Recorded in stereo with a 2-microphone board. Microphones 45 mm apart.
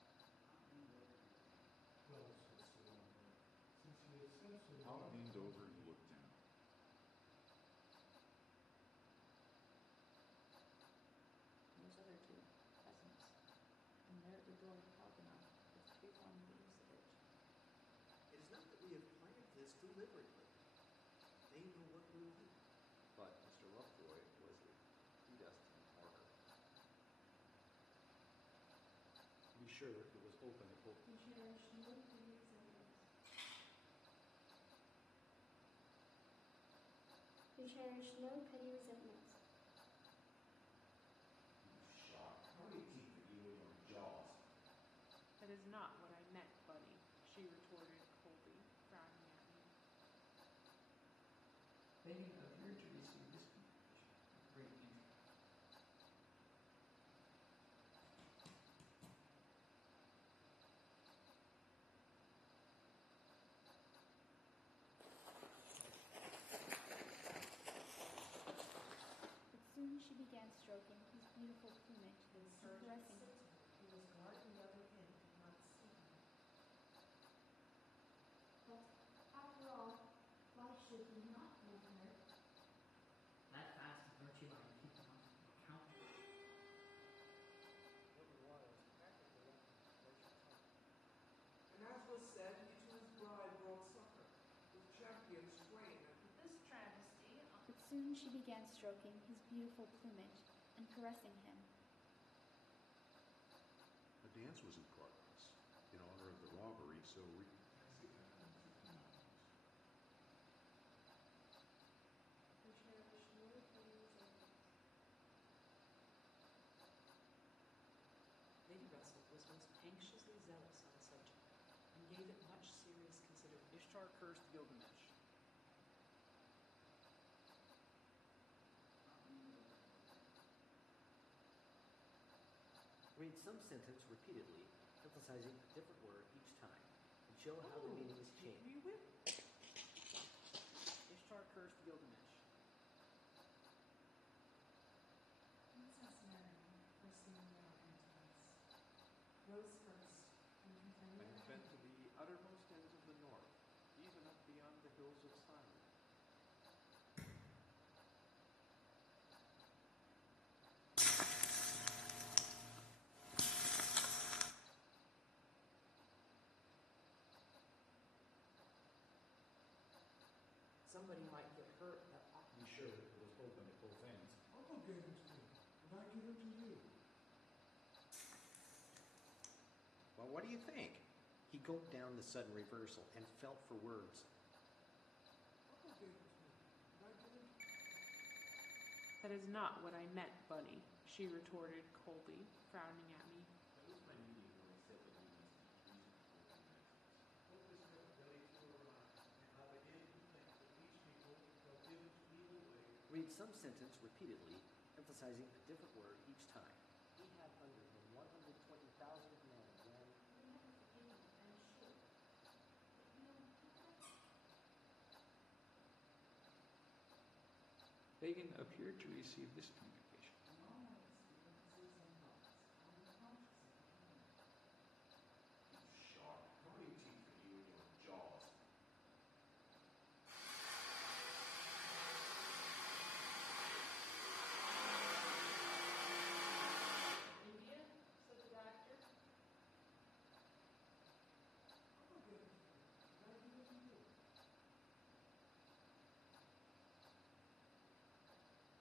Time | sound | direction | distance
0.5 | a man speaking | 45° right (ahead or behind) | 5 m
2.1 | a man speaking | 60° left (ahead or behind) | 5 m
4.8 | a man speaking | 30° right (ahead or behind) | 0.7 m
11.8 | a woman speaking | 10° right (ahead or behind) | 1.2 m
18.3 | a man speaking | centre (ahead or behind) | 1.5 m
23.2 | a man speaking | 35° right (ahead or behind) | 1.0 m
29.5 | a man speaking | 20° right (ahead or behind) | 0.9 m
31.1 | a woman speaking | 70° right (ahead or behind) | 6.5 m
33.2 | a rattle | 80° left | 3.5 m
37.6 | a woman speaking | 55° right (ahead or behind) | 1.4 m
41.6 | a man speaking | 85° right | 7 m
45.4 | a woman speaking | 20° right (ahead or behind) | 0.9 m
52.0 | a man speaking | 75° right (ahead or behind) | 3 m
58.0 | a zipper | 15° left (ahead or behind) | 2.5 m
65.0 | running footsteps | 50° right (ahead or behind) | 1.3 m
69.5 | a woman speaking | 25° left (ahead or behind) | 0.7 m
72.3 | a woman speaking | 35° left (ahead or behind) | 3 m
78.7 | a woman speaking | 35° right (ahead or behind) | 5.5 m
83.5 | a man speaking | 80° left | 5 m
85.9 | a violin | 70° right (ahead or behind) | 1.7 m
88.1 | a man speaking | 50° right (ahead or behind) | 1.9 m
91.7 | a woman speaking | 80° left | 6 m
96.4 | a woman speaking | 20° right (ahead or behind) | 2 m
97.7 | a woman speaking | centre (ahead or behind) | 0.7 m
104.2 | a man speaking | 25° left (ahead or behind) | 0.8 m
107.6 | a man speaking | 30° left (ahead or behind) | 4 m
112.6 | a woman speaking | 65° left (ahead or behind) | 2.5 m
118.7 | a woman speaking | 10° right (ahead or behind) | 1.4 m
123.7 | a man speaking | 10° right (ahead or behind) | 0.6 m
129.0 | a man speaking | 70° left (ahead or behind) | 5.5 m
133.2 | a man speaking | 30° right (ahead or behind) | 0.9 m
137.6 | a woman speaking | 35° left (ahead or behind) | 0.9 m
139.3 | running footsteps | 30° right (ahead or behind) | 0.6 m
141.1 | a man speaking | 10° left (ahead or behind) | 0.7 m
145.7 | a woman speaking | 50° left (ahead or behind) | 3.5 m
151.2 | a man speaking | 10° right (ahead or behind) | 0.9 m
157.2 | a thud | 80° right | 3.5 m
161.0 | frying | 25° left (ahead or behind) | 0.5 m
170.9 | a woman speaking | 60° right (ahead or behind) | 1.4 m
172.5 | a man speaking | 45° left (ahead or behind) | 2.5 m
174.5 | a man speaking | 60° left (ahead or behind) | 4 m
178.1 | frying | 10° right (ahead or behind) | 1.3 m
180.2 | a man speaking | 15° left (ahead or behind) | 0.7 m
185.7 | a man speaking | 45° left (ahead or behind) | 1.3 m
187.6 | an alarm clock | 50° right (ahead or behind) | 1.0 m
189.2 | a woman speaking | 5° right (ahead or behind) | 0.6 m
193.8 | a man speaking | 85° right | 6 m
197.5 | a man speaking | 65° left (ahead or behind) | 6.5 m
203.1 | a man speaking | 5° right (ahead or behind) | 0.7 m
207.2 | a man speaking | 25° right (ahead or behind) | 1.2 m
210.3 | a woman speaking | 35° right (ahead or behind) | 6.5 m
214.0 | a squeak | 50° left (ahead or behind) | 3 m
218.2 | a man speaking | 20° right (ahead or behind) | 0.9 m
220.4 | a woman speaking | 80° right | 6.5 m
225.7 | a man speaking | 75° right (ahead or behind) | 7 m
230.3 | sawing | 65° right (ahead or behind) | 3.5 m
237.2 | a woman speaking | 60° left (ahead or behind) | 3.5 m
241.9 | a man speaking | 30° right (ahead or behind) | 6 m